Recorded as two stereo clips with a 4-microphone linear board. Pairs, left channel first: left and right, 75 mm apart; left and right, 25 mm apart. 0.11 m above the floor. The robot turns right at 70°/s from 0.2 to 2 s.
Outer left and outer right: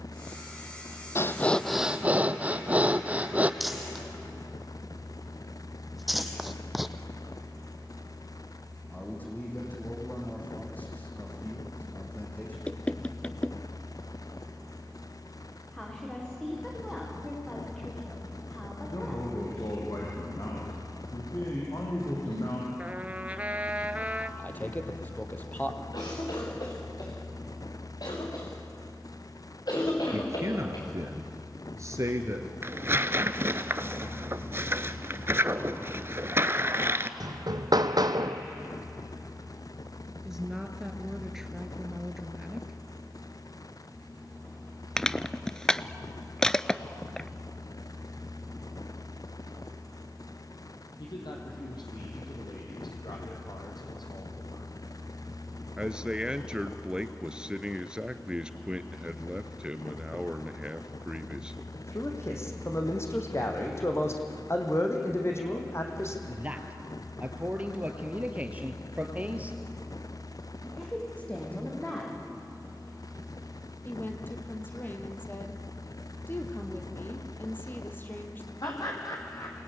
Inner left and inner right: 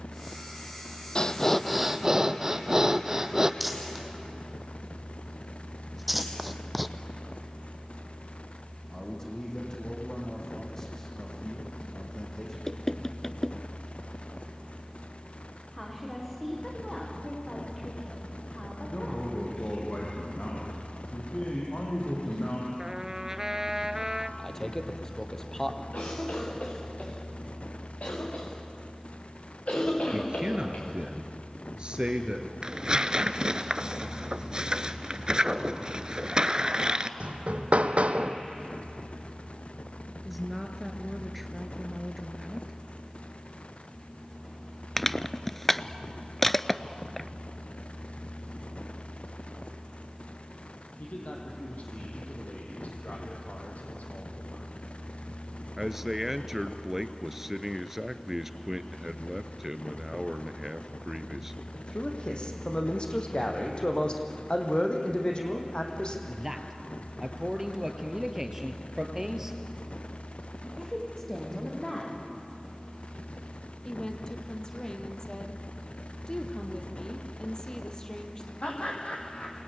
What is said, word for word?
Are we to leave them to overrun our forests, our fields, our plantations? How should I speed them up for fight training? How about I don't that? know of a assault rifle in the mountains. We're being honorable to mount. I take it that this book is pot. You cannot then say that. Is not that word a trifle melodramatic? He did not refuse leave for the ladies to drop their cards and assault the mountain. As they entered, Blake was sitting exactly as Quint had left him an hour and a half previously. Threw a kiss from a minstrel's gallery to a most unworthy individual at Christmas. That, according to a communication from Ace. Yet it stands on the map. He went to Prince Ring and said, "Do come with me and see the strange..."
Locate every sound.
1.1 s breathing: 140° left, 1.2 m; by 3.5 s 160° right, 1.2 m
3.6 s crumpling: centre (ahead or behind), 2.5 m
6.4 s writing: 5° right (ahead or behind), 1.1 m
8.9 s a man speaking: 20° left (ahead or behind), 7 m
12.7 s knocking: 15° left (ahead or behind), 0.8 m
15.7 s a woman speaking: 10° left (ahead or behind), 8.5 m
18.9 s a man speaking: 50° left (ahead or behind), 7 m
22.8 s a trumpet: 20° right (ahead or behind), 1.1 m
24.4 s a man speaking: 25° left (ahead or behind), 3.5 m
25.9 s a cough: 60° left (ahead or behind), 9.5 m
30.1 s a man speaking: 40° right (ahead or behind), 2 m
32.6 s tearing paper: 35° right (ahead or behind), 0.9 m
37.2 s hammering: 65° right (ahead or behind), 1.0 m
40.2 s a woman speaking: 5° right (ahead or behind), 2 m
45.0 s crushing: 10° left (ahead or behind), 0.5 m
51.0 s a man speaking: 70° left (ahead or behind), 4 m
55.8 s a man speaking: 10° right (ahead or behind), 1.3 m
61.7 s a man speaking: 35° left (ahead or behind), 4.5 m
66.3 s a man speaking: 20° right (ahead or behind), 3 m
70.6 s a woman speaking: 20° left (ahead or behind), 6.5 m
73.8 s a woman speaking: 25° left (ahead or behind), 3.5 m
78.6 s laughter: 60° left (ahead or behind), 6.5 m